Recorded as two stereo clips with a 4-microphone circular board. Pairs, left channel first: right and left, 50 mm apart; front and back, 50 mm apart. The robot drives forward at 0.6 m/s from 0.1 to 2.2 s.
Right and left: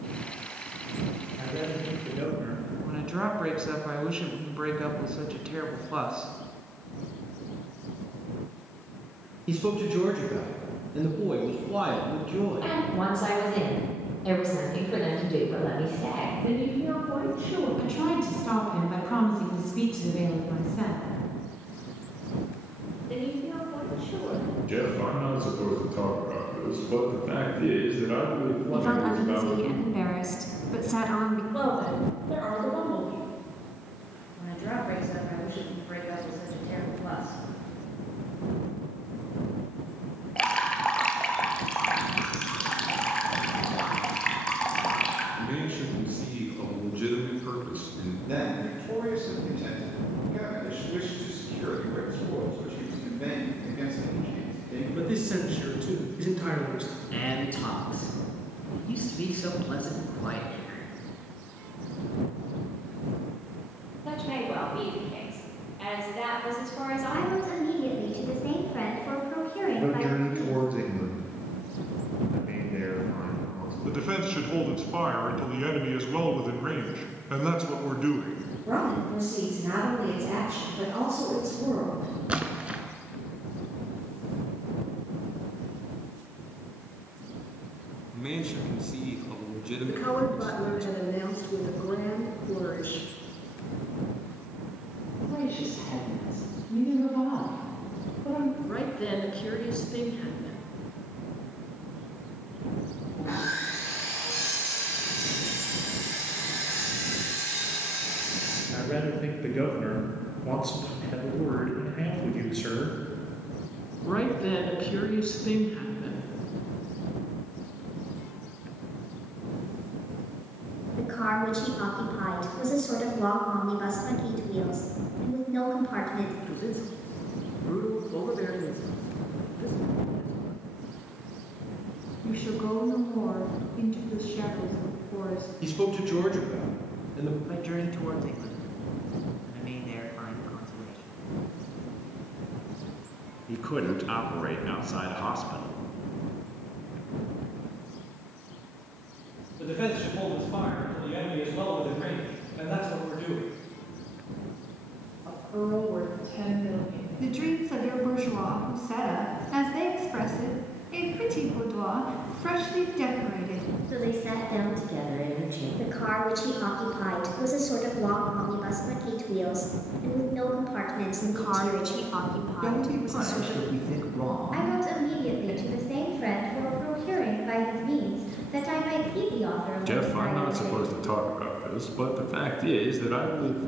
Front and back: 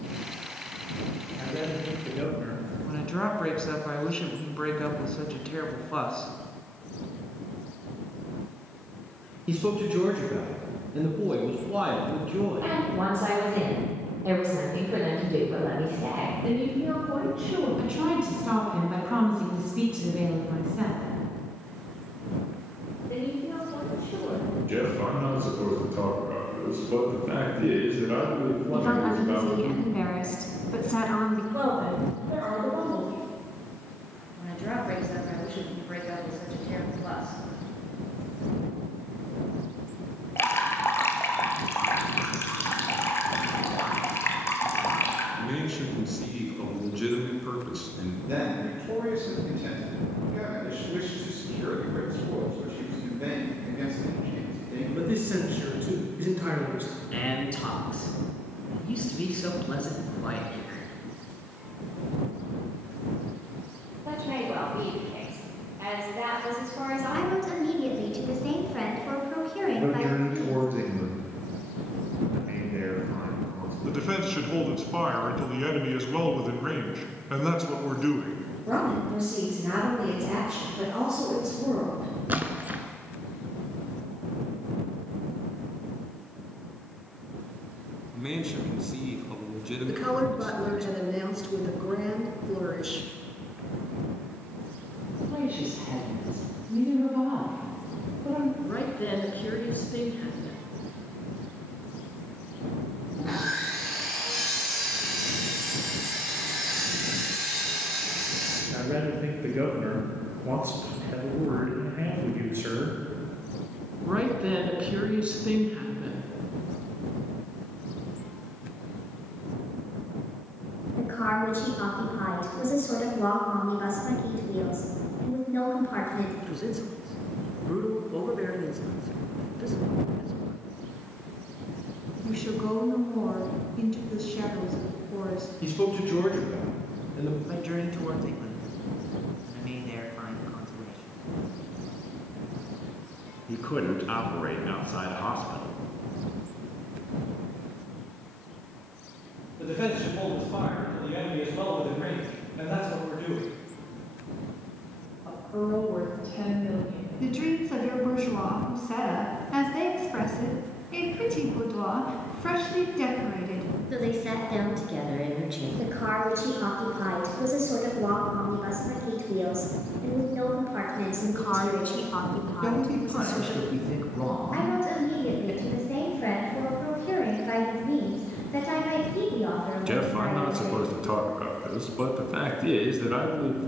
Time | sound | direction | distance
1.4 | a man speaking | 80° left | 2.5 m
2.8 | a woman speaking | 45° left | 1.1 m
9.5 | a man speaking | 140° left | 1.2 m
12.6 | a woman speaking | 160° right | 5.5 m
16.4 | a woman speaking | 105° left | 3.5 m
17.8 | a woman speaking | 145° right | 1.7 m
23.1 | a woman speaking | straight ahead | 4.5 m
24.7 | a man speaking | 150° left | 2.5 m
28.7 | a woman speaking | 15° right | 1.2 m
31.5 | a woman speaking | 175° right | 5.5 m
34.4 | a woman speaking | 65° right | 2.5 m
40.4 | dripping | 20° right | 0.9 m
45.4 | a man speaking | 100° left | 1.8 m
48.2 | a man speaking | 150° left | 3.5 m
54.9 | a man speaking | 150° left | 2 m
57.1 | a man speaking | 50° right | 1.7 m
64.0 | a woman speaking | 170° right | 4.5 m
67.1 | a woman speaking | 80° right | 1.8 m
69.8 | a man speaking | 145° left | 2 m
73.8 | a man speaking | 120° left | 1.1 m
78.7 | a woman speaking | 120° left | 2.5 m
82.3 | a splash | 145° left | 0.7 m
88.1 | a man speaking | 125° left | 1.0 m
89.9 | a woman speaking | 100° right | 1.5 m
95.3 | a woman speaking | 130° right | 5 m
98.7 | a woman speaking | 30° right | 1.6 m
103.2 | sawing | 85° right | 2.5 m
108.7 | a man speaking | 170° right | 2 m
114.0 | a woman speaking | 135° right | 1.5 m
121.0 | a woman speaking | 20° right | 2.5 m
126.4 | a man speaking | 100° right | 1.4 m
132.2 | a woman speaking | 75° right | 1.2 m
135.6 | a man speaking | 15° left | 2 m
137.4 | a man speaking | 130° right | 1.1 m
143.5 | a man speaking | 5° right | 1.2 m
149.6 | a man speaking | 35° right | 4 m
155.2 | a woman speaking | 60° left | 5 m
157.2 | a woman speaking | 40° left | 1.3 m
163.9 | a woman speaking | 105° left | 2.0 m
165.8 | a woman speaking | 175° right | 2 m
171.2 | a woman speaking | 25° left | 1.4 m
172.6 | a man speaking | 75° left | 1.3 m
174.5 | a woman speaking | 10° left | 3 m
179.9 | a man speaking | straight behind | 1.2 m